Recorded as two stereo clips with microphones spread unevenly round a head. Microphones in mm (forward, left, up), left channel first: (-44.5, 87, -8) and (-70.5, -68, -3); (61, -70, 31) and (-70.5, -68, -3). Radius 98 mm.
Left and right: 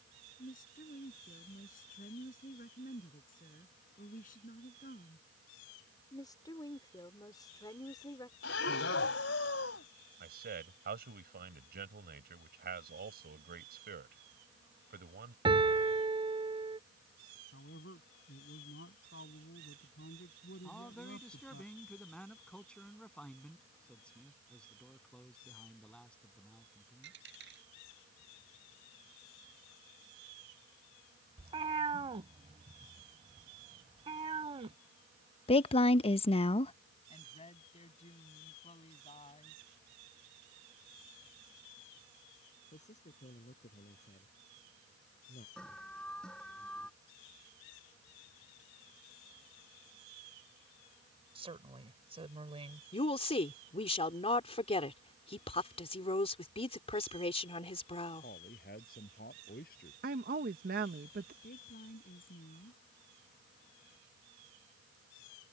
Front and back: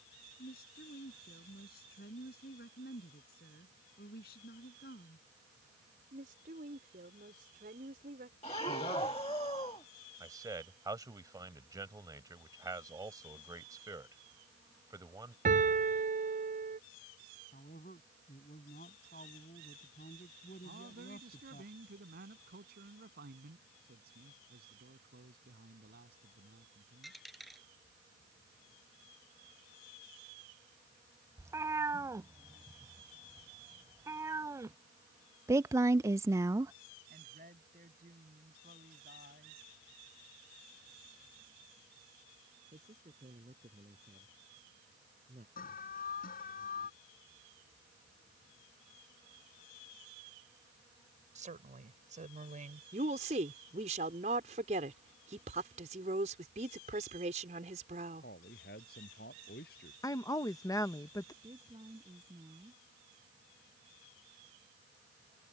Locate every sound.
0.4 s a woman speaking: 25° left
6.1 s a woman speaking: 145° left
8.4 s breathing: 60° left
10.2 s a man speaking: 115° right
15.4 s a piano: 160° right
17.5 s a man speaking: 50° left
20.6 s a man speaking: 165° left
27.0 s a dropped coin: 90° right
31.4 s a cat meowing: 105° right
35.5 s a woman speaking: 125° left
37.1 s a woman speaking: 130° left
42.7 s a man speaking: 120° left
45.6 s an alarm: 5° right
51.4 s a woman speaking: 155° right
52.9 s a woman speaking: 130° left
58.2 s a man speaking: 30° left
60.0 s a woman speaking: 75° right
61.4 s a woman speaking: 110° left